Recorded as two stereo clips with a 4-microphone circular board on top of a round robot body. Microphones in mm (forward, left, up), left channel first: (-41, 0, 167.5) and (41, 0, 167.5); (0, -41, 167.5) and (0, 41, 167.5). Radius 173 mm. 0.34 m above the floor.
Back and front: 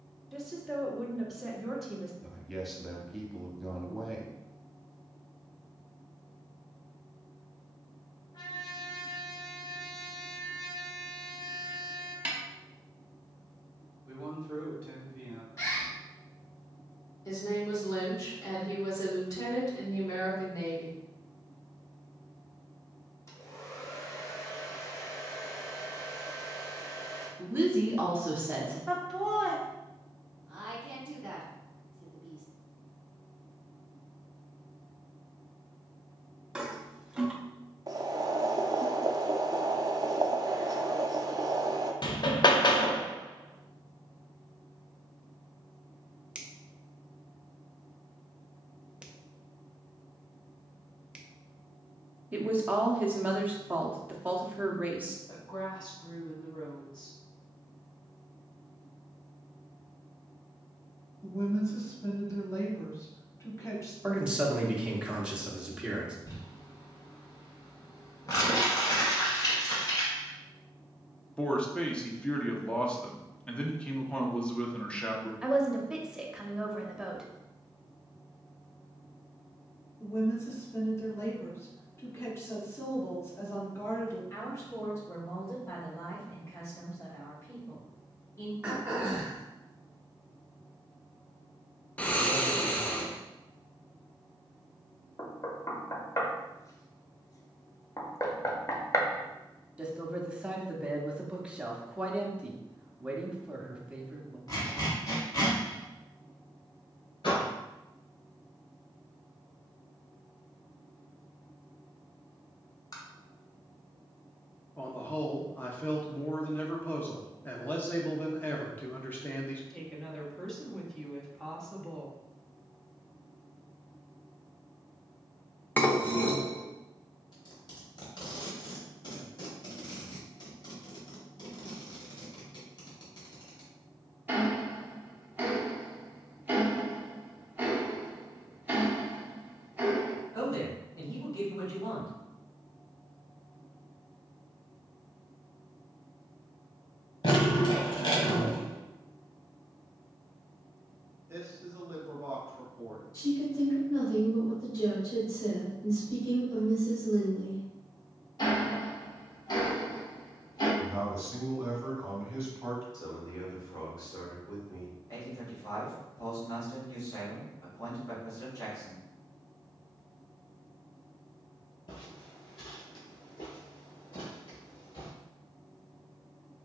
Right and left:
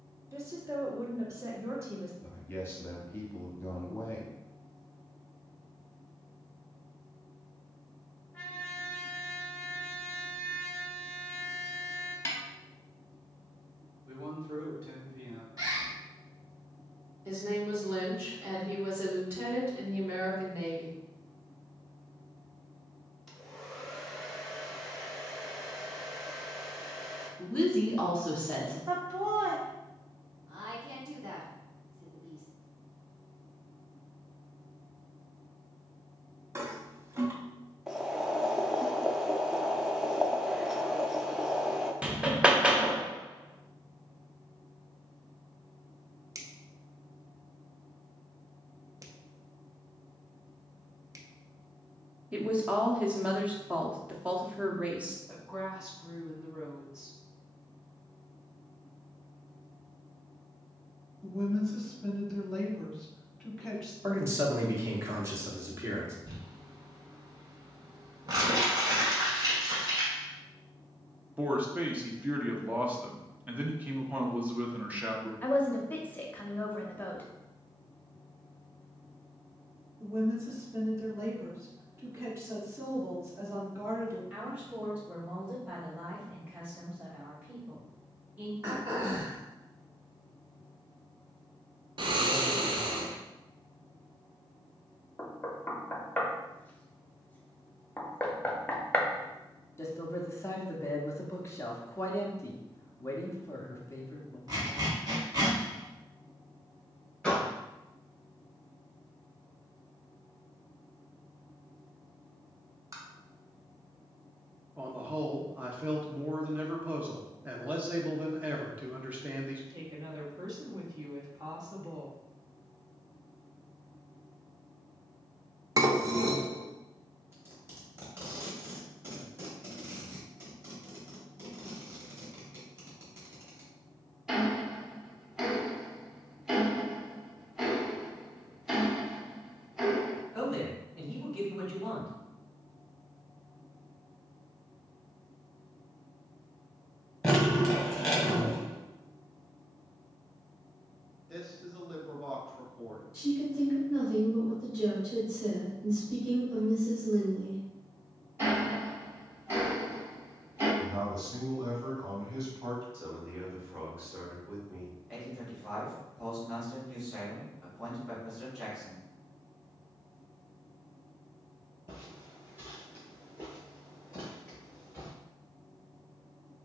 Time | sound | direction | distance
0.3 | a woman speaking | 85° left | 1.4 m
2.2 | a man speaking | 90° right | 1.1 m
8.3 | a trumpet | 165° right | 1.2 m
12.2 | a snare drum | 60° right | 1.1 m
14.1 | a man speaking | 60° left | 1.2 m
15.6 | a bird | 130° left | 1.8 m
17.2 | a woman speaking | 145° left | 1.7 m
23.3 | a hair dryer | 175° right | 1.4 m
27.4 | a woman speaking | 30° right | 1.6 m
28.9 | laughter | 85° left | 0.9 m
30.5 | a woman speaking | 75° left | 1.2 m
36.5 | a toilet flushing | 70° left | 0.8 m
37.9 | boiling | 10° left | 0.6 m
42.0 | hammering | 165° left | 0.6 m
46.4 | a finger snap | 70° left | 0.8 m
52.3 | a woman speaking | 35° left | 0.9 m
55.3 | a woman speaking | 170° left | 1.9 m
61.2 | a woman speaking | 175° right | 1.5 m
64.0 | a man speaking | 70° left | 1.1 m
66.3 | crumpling | 130° left | 0.9 m
71.4 | a man speaking | 125° left | 0.8 m
75.4 | a woman speaking | 70° right | 1.0 m
80.0 | a woman speaking | 135° left | 1.5 m
84.3 | a woman speaking | 150° left | 1.8 m
88.6 | throat clearing | 65° left | 1.7 m
92.0 | snoring | 110° left | 0.6 m
95.2 | knocking | 155° right | 0.8 m
99.8 | a man speaking | 70° right | 1.0 m
104.5 | a zipper | 135° left | 1.4 m
107.2 | a door slam | 170° right | 1.9 m
112.9 | tapping | 135° left | 0.9 m
114.8 | a man speaking | 140° left | 0.9 m
119.7 | a woman speaking | 95° left | 1.2 m
125.8 | dishes clattering | 115° left | 0.9 m
127.3 | tape being pulled | 150° left | 1.1 m
134.3 | ticking | 15° left | 1.1 m
140.3 | a man speaking | 175° left | 2.0 m
147.2 | dripping | 175° right | 1.4 m
151.3 | a man speaking | straight ahead | 1.2 m
153.1 | a woman speaking | 170° left | 1.9 m
158.4 | ticking | 150° left | 1.7 m
160.8 | a man speaking | 60° left | 1.7 m
162.9 | a man speaking | 155° left | 1.7 m
165.1 | a man speaking | 175° left | 1.9 m
171.9 | footsteps | 145° left | 0.5 m